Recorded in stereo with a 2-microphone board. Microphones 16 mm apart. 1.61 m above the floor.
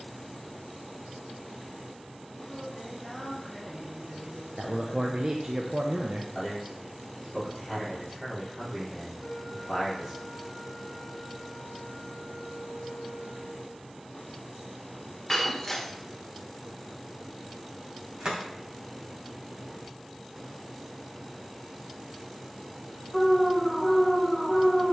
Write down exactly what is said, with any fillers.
That will look more unique to your poor moon there. Others spoke of Tanner an eternally hungry man who fired his.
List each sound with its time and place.
2.3 s singing: centre (ahead or behind), 1.6 m
4.6 s a man speaking: 70° right (ahead or behind), 0.9 m
6.3 s a man speaking: 5° right (ahead or behind), 5 m
9.2 s a flute: 25° left (ahead or behind), 1.0 m
15.3 s breaking glass: 20° left (ahead or behind), 1.4 m
18.2 s chopping: 60° right (ahead or behind), 3 m
23.1 s an alarm: 5° left (ahead or behind), 2.0 m